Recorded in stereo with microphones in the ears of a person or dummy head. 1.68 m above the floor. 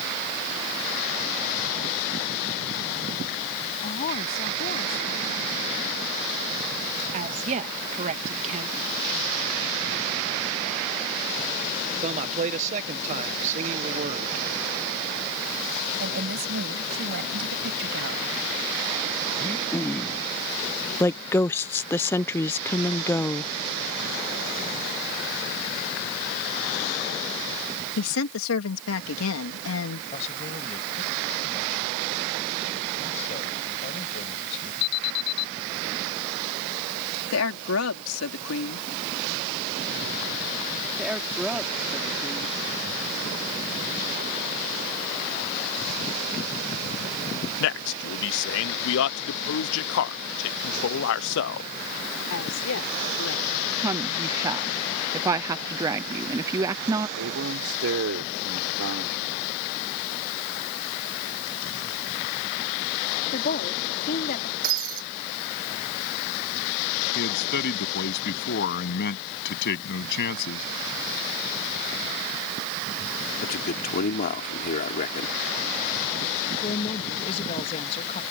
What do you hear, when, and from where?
3.8 s a woman speaking: 50° left (ahead or behind)
7.1 s a woman speaking: 45° right (ahead or behind)
12.0 s a man speaking: 45° right (ahead or behind)
16.0 s a woman speaking: 55° right (ahead or behind)
19.4 s throat clearing: 10° left (ahead or behind)
21.0 s a woman speaking: 10° left (ahead or behind)
28.0 s a woman speaking: 80° left
30.1 s a man speaking: 35° left (ahead or behind)
34.8 s an alarm: 90° left
37.3 s a woman speaking: 80° left
41.0 s a woman speaking: centre (ahead or behind)
47.6 s a man speaking: 75° left (ahead or behind)
52.3 s a woman speaking: 85° left
53.8 s a woman speaking: 20° right (ahead or behind)
57.2 s a man speaking: 65° right (ahead or behind)
63.3 s a woman speaking: 45° left (ahead or behind)
64.6 s breaking glass: 50° right (ahead or behind)
67.2 s a man speaking: 65° left (ahead or behind)
73.4 s a man speaking: 55° left (ahead or behind)
76.6 s a woman speaking: 30° left (ahead or behind)